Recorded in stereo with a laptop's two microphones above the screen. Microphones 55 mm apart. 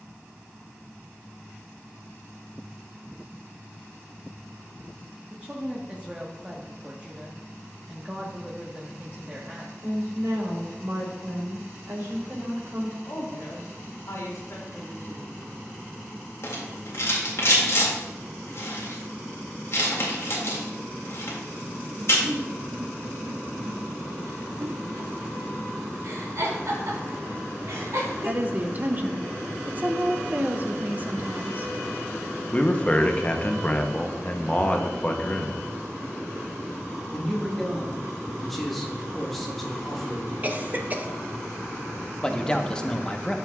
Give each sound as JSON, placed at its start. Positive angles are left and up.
{"t": 5.3, "sound": "a woman speaking", "side_deg": -20, "distance_m": 1.3}
{"t": 9.8, "sound": "a woman speaking", "side_deg": -50, "distance_m": 4.0}
{"t": 13.0, "sound": "a woman speaking", "side_deg": 70, "distance_m": 2.5}
{"t": 16.4, "sound": "a rattle", "side_deg": 55, "distance_m": 1.9}
{"t": 22.2, "sound": "a giggle", "side_deg": -70, "distance_m": 2.5}
{"t": 28.2, "sound": "a woman speaking", "side_deg": -30, "distance_m": 0.5}
{"t": 32.5, "sound": "a man speaking", "side_deg": 25, "distance_m": 0.7}
{"t": 37.1, "sound": "a man speaking", "side_deg": 0, "distance_m": 1.3}
{"t": 40.4, "sound": "a cough", "side_deg": -35, "distance_m": 0.9}
{"t": 42.2, "sound": "a man speaking", "side_deg": 15, "distance_m": 0.9}